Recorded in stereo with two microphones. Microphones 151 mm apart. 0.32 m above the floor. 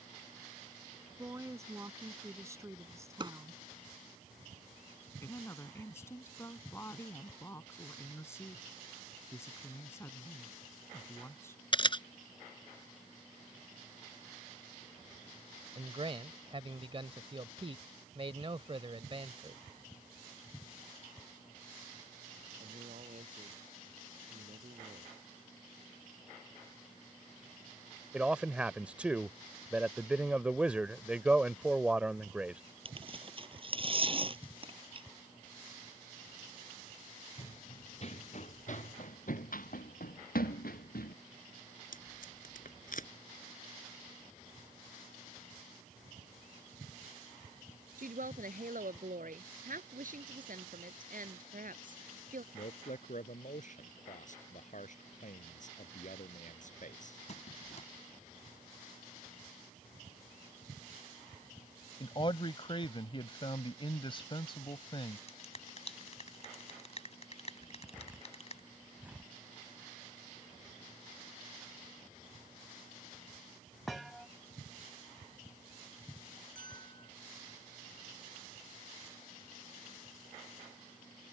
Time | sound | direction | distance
1.2 | a woman speaking | 20° right (ahead or behind) | ?
3.2 | a drawer | 35° right (ahead or behind) | ?
5.2 | a woman speaking | 15° left (ahead or behind) | ?
11.7 | a camera shutter | 35° left (ahead or behind) | ?
15.8 | a man speaking | 40° right (ahead or behind) | ?
22.6 | a man speaking | 60° right (ahead or behind) | ?
28.1 | a man speaking | 10° right (ahead or behind) | ?
32.9 | tearing paper | 35° right (ahead or behind) | ?
37.4 | running footsteps | 40° left (ahead or behind) | ?
41.9 | tape being pulled | 70° left (ahead or behind) | ?
48.0 | a woman speaking | 65° right (ahead or behind) | ?
52.5 | a man speaking | 60° left (ahead or behind) | ?
57.3 | a squeak | 50° left (ahead or behind) | ?
62.0 | a man speaking | 35° left (ahead or behind) | ?
65.3 | a finger snap | 45° left (ahead or behind) | ?
67.6 | a zipper | 10° right (ahead or behind) | ?
73.9 | a thud | centre (ahead or behind) | ?
76.5 | a bell | 80° right | ?